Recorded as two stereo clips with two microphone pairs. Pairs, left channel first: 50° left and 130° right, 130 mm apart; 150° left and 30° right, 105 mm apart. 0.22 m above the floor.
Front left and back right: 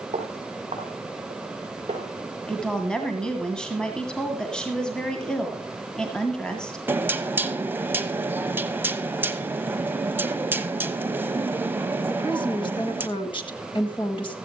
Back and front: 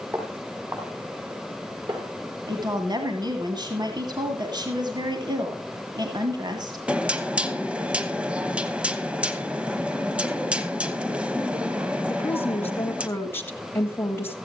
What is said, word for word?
A doll never knew when she might be told that she was very ill and undressed. The prisoners then approached and formed a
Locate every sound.
0.1 s footsteps: 95° right, 5.5 m; by 2.1 s 80° right, 6 m
2.5 s a woman speaking: 30° right, 2 m
6.9 s knocking: 90° right, 1.0 m
12.1 s a woman speaking: 85° left, 1.9 m